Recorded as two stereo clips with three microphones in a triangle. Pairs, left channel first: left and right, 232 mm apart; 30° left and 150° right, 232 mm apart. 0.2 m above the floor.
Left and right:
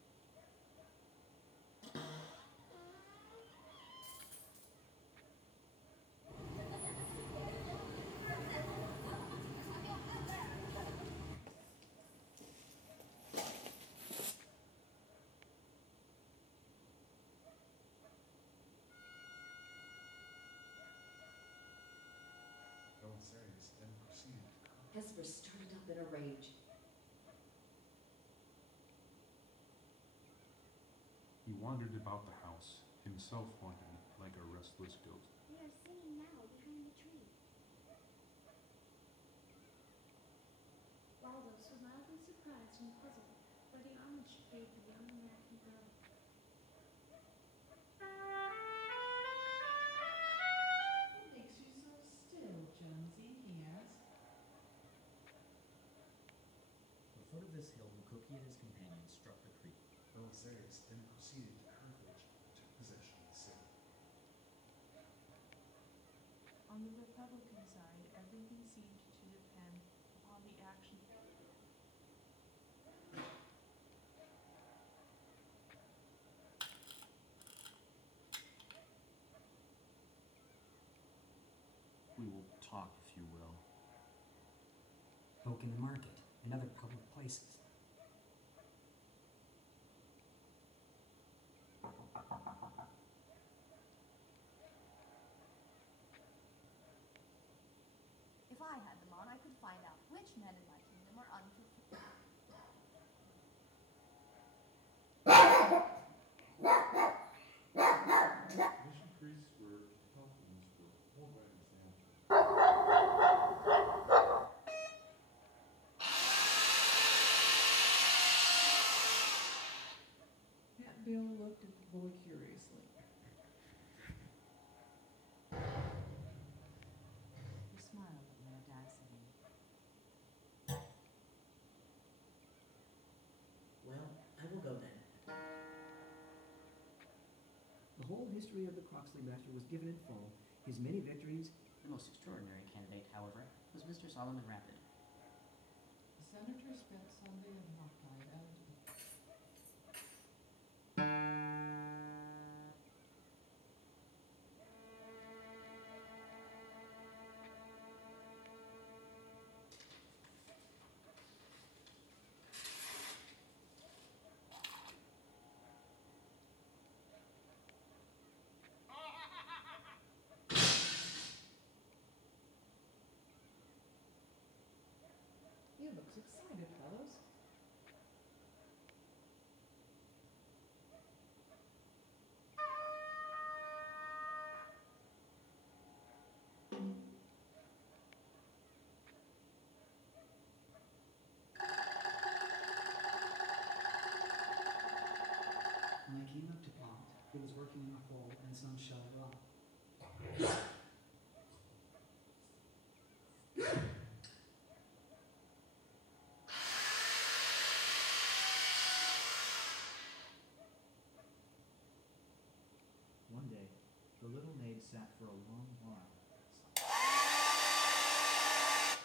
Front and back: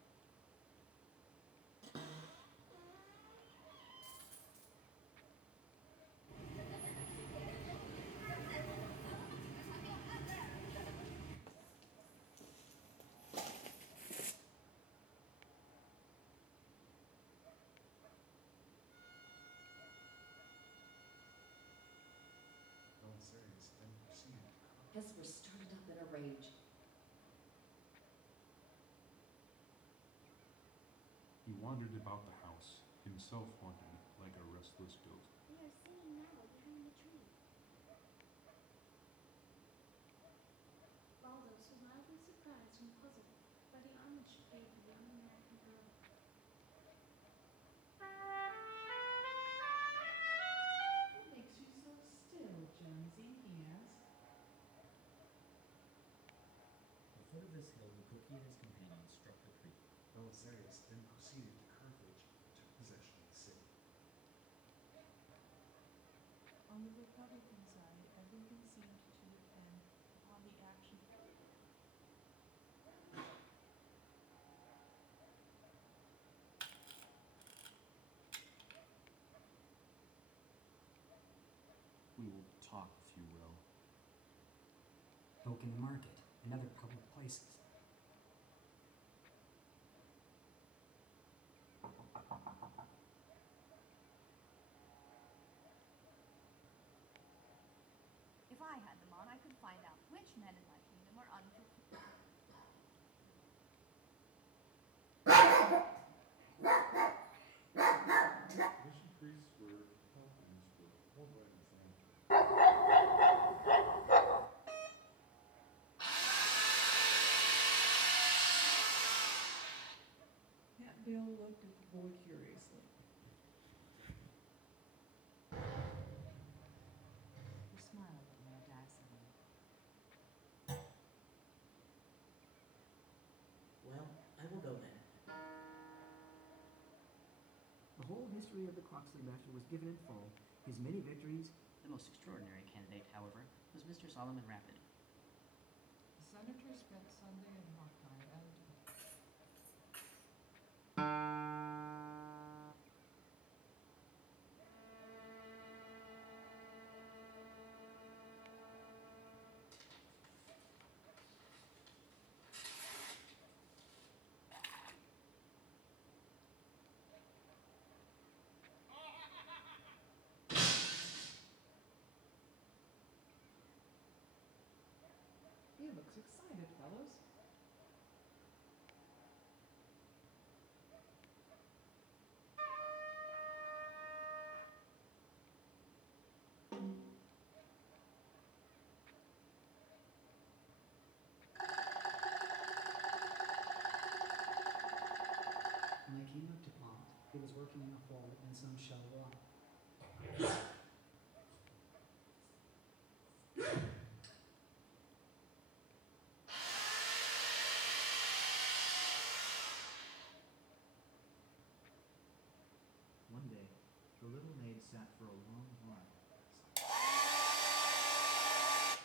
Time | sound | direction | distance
1.8 | a cupboard door | 145° left | 3.5 m
4.0 | a dropped coin | 120° right | 8 m
6.3 | laughter | 25° right | 3.5 m
11.5 | footsteps | 35° right | 2.5 m
13.3 | a pop | 90° right | 6 m
18.9 | a violin | 110° right | 8 m
23.0 | a man speaking | 175° right | 5 m
24.9 | a woman speaking | 120° right | 7.5 m
31.5 | a man speaking | 55° left | 1.0 m
35.5 | a woman speaking | 130° right | 3 m
41.2 | a woman speaking | 140° right | 6 m
48.0 | a trumpet | 70° right | 3 m
51.1 | a woman speaking | 100° right | 7 m
57.1 | a man speaking | 5° right | 2.5 m
60.1 | a man speaking | 115° right | 8.5 m
66.7 | a woman speaking | 175° right | 1.7 m
71.1 | a drawer | 135° right | 7.5 m
76.6 | a camera shutter | 155° right | 0.8 m
82.2 | a man speaking | 165° left | 1.0 m
85.4 | a man speaking | 70° left | 1.2 m
91.8 | knocking | 115° right | 1.4 m
98.5 | a woman speaking | 135° left | 1.0 m
101.9 | a cough | 140° right | 5.5 m
105.3 | a dog barking | 150° right | 1.4 m
108.8 | a man speaking | 100° right | 7 m
112.3 | a dog barking | 25° right | 0.6 m
114.7 | a doorbell | 160° left | 1.7 m
116.0 | a drill | 35° right | 2.5 m
120.8 | a woman speaking | 160° left | 4 m
123.0 | a crack | 85° right | 0.9 m
125.5 | a sliding door | 140° right | 3.5 m
127.7 | a woman speaking | 50° right | 1.4 m
130.7 | a clunk | 140° left | 2.5 m
133.8 | a man speaking | 85° right | 7 m
135.3 | a guitar | 155° right | 5.5 m
138.0 | a man speaking | 75° right | 1.5 m
141.8 | a man speaking | 125° left | 1.0 m
146.2 | a woman speaking | 115° left | 1.6 m
148.9 | keys jangling | 50° right | 1.4 m
151.0 | a guitar | 65° right | 0.9 m
154.6 | a violin | 115° right | 9 m
159.7 | tearing paper | 50° right | 4 m
164.5 | a splash | 45° right | 0.5 m
168.9 | laughter | straight behind | 1.5 m
170.5 | breaking glass | 90° right | 8.5 m
175.8 | a woman speaking | 60° right | 3 m
182.6 | a trumpet | 160° left | 1.9 m
186.7 | a snare drum | 70° right | 5 m
191.6 | a rattle | 50° right | 2 m
196.1 | a man speaking | 105° right | 5.5 m
200.0 | a zipper | 135° right | 7 m
206.5 | a drill | 105° right | 6.5 m
213.3 | a man speaking | 50° right | 1.7 m
216.8 | a hair dryer | 5° left | 0.9 m